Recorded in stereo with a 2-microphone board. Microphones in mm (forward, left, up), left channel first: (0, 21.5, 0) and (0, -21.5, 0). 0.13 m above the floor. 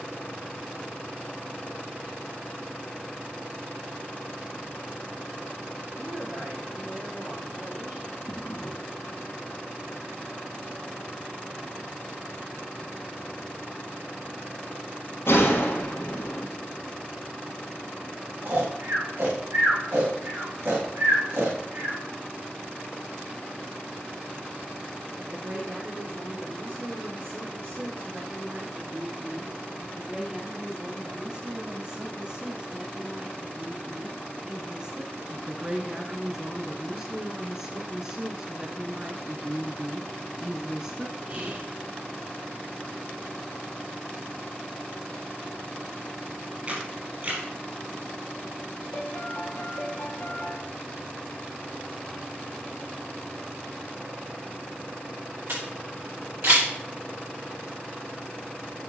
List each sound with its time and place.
6.0 s a woman speaking: 50° right (ahead or behind), 3.5 m; by 8.2 s 60° right (ahead or behind), 4 m
8.3 s a drawer: 70° left (ahead or behind), 2.5 m
15.3 s a gunshot: 70° left (ahead or behind), 2 m
18.4 s snoring: 60° right (ahead or behind), 4 m
25.1 s a woman speaking: 60° right (ahead or behind), 3.5 m
29.8 s a woman speaking: 15° right (ahead or behind), 2.5 m
35.3 s a woman speaking: 10° right (ahead or behind), 1.3 m
41.3 s whispering: 30° right (ahead or behind), 1.9 m
46.7 s a camera shutter: 30° right (ahead or behind), 3.5 m
48.9 s a piano: 60° left (ahead or behind), 2 m
55.5 s a camera shutter: 60° right (ahead or behind), 4 m